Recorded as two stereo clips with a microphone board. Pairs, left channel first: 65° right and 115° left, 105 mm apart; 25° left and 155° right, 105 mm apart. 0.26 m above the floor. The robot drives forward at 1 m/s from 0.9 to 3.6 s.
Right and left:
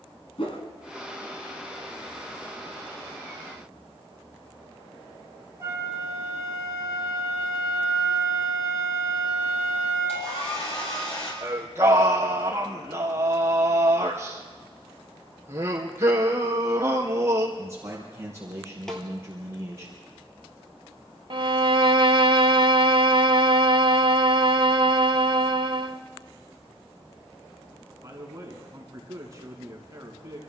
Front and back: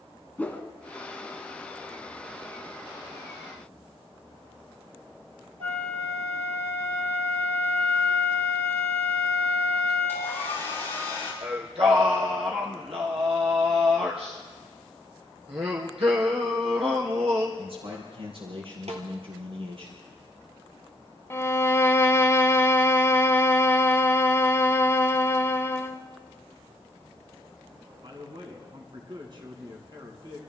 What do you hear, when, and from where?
0.4 s a whoosh: 50° right, 1.7 m
5.6 s a flute: 175° left, 3 m
10.1 s a hair dryer: 50° right, 6.5 m
11.4 s singing: straight behind, 3.5 m
17.6 s a man speaking: straight behind, 4 m
18.9 s a snare drum: 155° right, 2.0 m
21.3 s a violin: 85° left, 0.7 m
28.0 s a man speaking: 165° left, 3 m